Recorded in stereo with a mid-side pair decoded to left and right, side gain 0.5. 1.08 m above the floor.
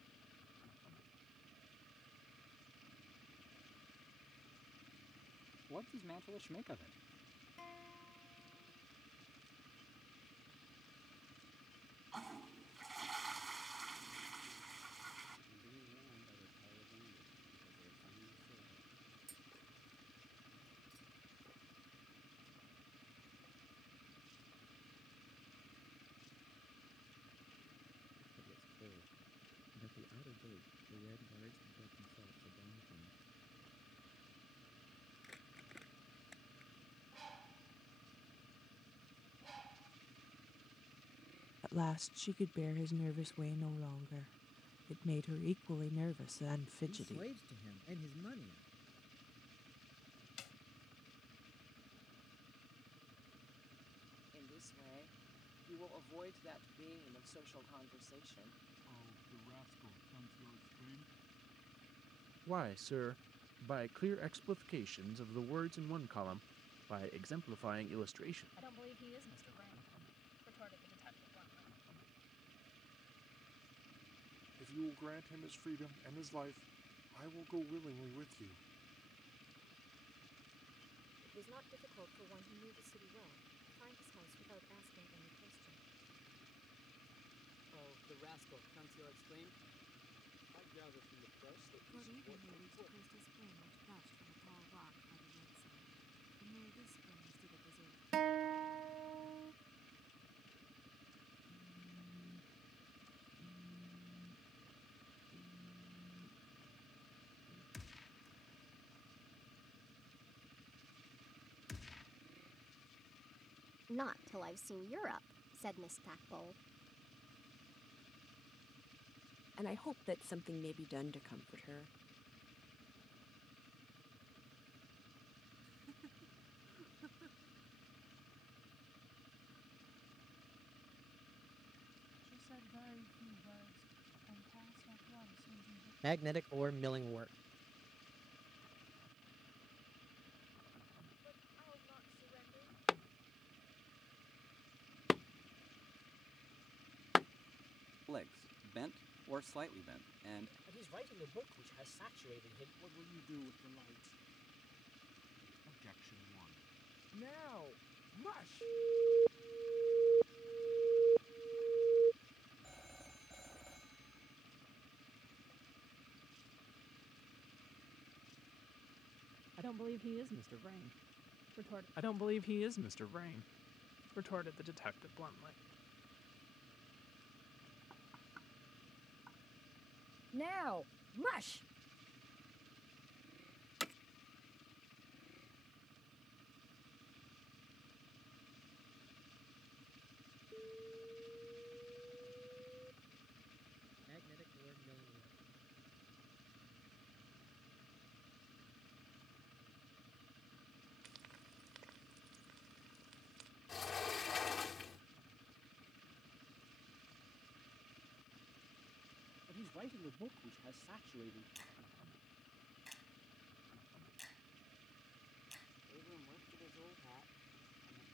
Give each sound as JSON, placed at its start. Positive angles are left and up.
{"t": 5.7, "sound": "a man speaking", "azimuth_deg": 5}
{"t": 7.6, "sound": "a guitar", "azimuth_deg": 30}
{"t": 12.1, "sound": "a toilet flushing", "azimuth_deg": -25}
{"t": 15.5, "sound": "a man speaking", "azimuth_deg": -15}
{"t": 19.3, "sound": "tapping", "azimuth_deg": -25}
{"t": 28.4, "sound": "a man speaking", "azimuth_deg": 15}
{"t": 35.2, "sound": "crumpling", "azimuth_deg": 10}
{"t": 37.1, "sound": "a bird", "azimuth_deg": -35}
{"t": 41.6, "sound": "a woman speaking", "azimuth_deg": 20}
{"t": 46.9, "sound": "a man speaking", "azimuth_deg": 15}
{"t": 50.4, "sound": "a snare drum", "azimuth_deg": 60}
{"t": 54.3, "sound": "a woman speaking", "azimuth_deg": 15}
{"t": 58.9, "sound": "a man speaking", "azimuth_deg": 10}
{"t": 62.5, "sound": "a man speaking", "azimuth_deg": -55}
{"t": 68.6, "sound": "a woman speaking", "azimuth_deg": 50}
{"t": 74.6, "sound": "a man speaking", "azimuth_deg": -20}
{"t": 81.2, "sound": "a woman speaking", "azimuth_deg": -25}
{"t": 87.7, "sound": "a man speaking", "azimuth_deg": 20}
{"t": 90.5, "sound": "a man speaking", "azimuth_deg": 65}
{"t": 91.9, "sound": "a woman speaking", "azimuth_deg": -15}
{"t": 98.1, "sound": "a guitar", "azimuth_deg": -55}
{"t": 101.5, "sound": "a phone buzzing", "azimuth_deg": 5}
{"t": 107.7, "sound": "a gunshot", "azimuth_deg": 20}
{"t": 113.9, "sound": "a woman speaking", "azimuth_deg": -5}
{"t": 119.6, "sound": "a woman speaking", "azimuth_deg": 20}
{"t": 125.6, "sound": "laughter", "azimuth_deg": -30}
{"t": 132.2, "sound": "a woman speaking", "azimuth_deg": 5}
{"t": 136.0, "sound": "a man speaking", "azimuth_deg": -25}
{"t": 141.2, "sound": "a woman speaking", "azimuth_deg": 70}
{"t": 142.9, "sound": "a clap", "azimuth_deg": 20}
{"t": 148.1, "sound": "a man speaking", "azimuth_deg": -35}
{"t": 150.7, "sound": "a man speaking", "azimuth_deg": 5}
{"t": 152.8, "sound": "a man speaking", "azimuth_deg": 15}
{"t": 155.7, "sound": "a man speaking", "azimuth_deg": 25}
{"t": 157.1, "sound": "a woman speaking", "azimuth_deg": 40}
{"t": 158.6, "sound": "an alarm", "azimuth_deg": -35}
{"t": 162.6, "sound": "a phone ringing", "azimuth_deg": -10}
{"t": 169.6, "sound": "a woman speaking", "azimuth_deg": -45}
{"t": 172.0, "sound": "a woman speaking", "azimuth_deg": 55}
{"t": 177.9, "sound": "knocking", "azimuth_deg": -15}
{"t": 180.3, "sound": "a woman speaking", "azimuth_deg": -10}
{"t": 183.8, "sound": "hammering", "azimuth_deg": -5}
{"t": 190.5, "sound": "an alarm", "azimuth_deg": 0}
{"t": 194.1, "sound": "a man speaking", "azimuth_deg": -25}
{"t": 201.0, "sound": "frying", "azimuth_deg": -60}
{"t": 203.7, "sound": "a sliding door", "azimuth_deg": 35}
{"t": 209.5, "sound": "a man speaking", "azimuth_deg": -10}
{"t": 211.6, "sound": "a finger snap", "azimuth_deg": 5}
{"t": 215.9, "sound": "a man speaking", "azimuth_deg": 25}